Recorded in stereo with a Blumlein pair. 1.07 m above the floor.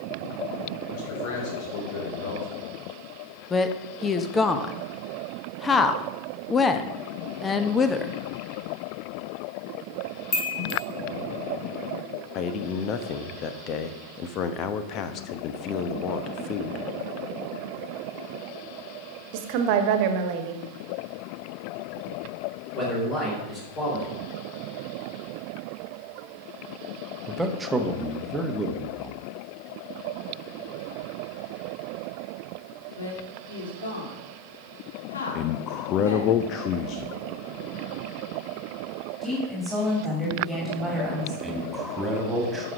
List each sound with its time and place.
0.9 s a man speaking: 55° left, 4 m
3.5 s a woman speaking: 15° left, 1.0 m
10.3 s a chime: 35° left, 2 m
12.3 s a man speaking: 35° left, 1.0 m
19.3 s a woman speaking: 45° right, 1.4 m
22.7 s a man speaking: 35° left, 4.5 m
27.3 s a man speaking: 10° right, 1.3 m
33.0 s a woman speaking: 70° left, 2.5 m
35.4 s a man speaking: 35° left, 0.6 m
39.2 s a woman speaking: 5° right, 3 m
41.4 s a man speaking: 5° right, 3 m